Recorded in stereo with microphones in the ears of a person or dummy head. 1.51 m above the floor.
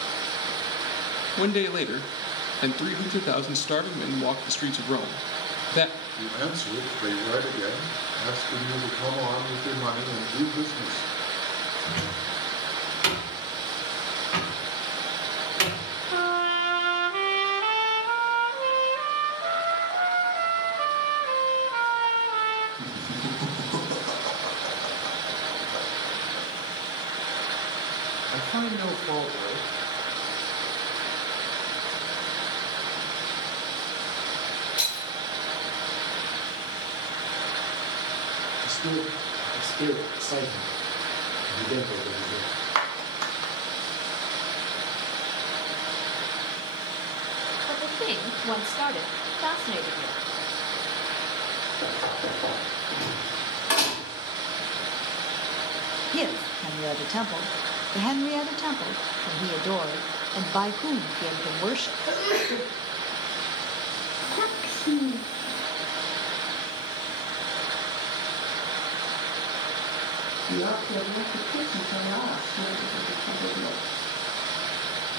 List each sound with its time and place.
1.4 s a man speaking: 40° left (ahead or behind), 0.7 m
6.0 s a man speaking: 25° right (ahead or behind), 2.5 m
11.9 s a cupboard door: 75° right (ahead or behind), 2 m
16.1 s a trumpet: 40° right (ahead or behind), 0.8 m
22.8 s laughter: 80° right, 1.8 m
28.3 s a man speaking: 65° right (ahead or behind), 1.2 m
34.8 s breaking glass: 5° right (ahead or behind), 5 m
38.6 s a man speaking: 60° right (ahead or behind), 2.0 m
42.8 s a clap: 60° right (ahead or behind), 1.1 m
47.7 s a woman speaking: 5° right (ahead or behind), 0.6 m
51.8 s knocking: 15° right (ahead or behind), 3 m
56.1 s a woman speaking: centre (ahead or behind), 0.6 m
62.1 s a sneeze: 5° right (ahead or behind), 2.5 m
64.2 s a child speaking: 35° left (ahead or behind), 0.7 m
70.5 s a woman speaking: 45° left (ahead or behind), 1.8 m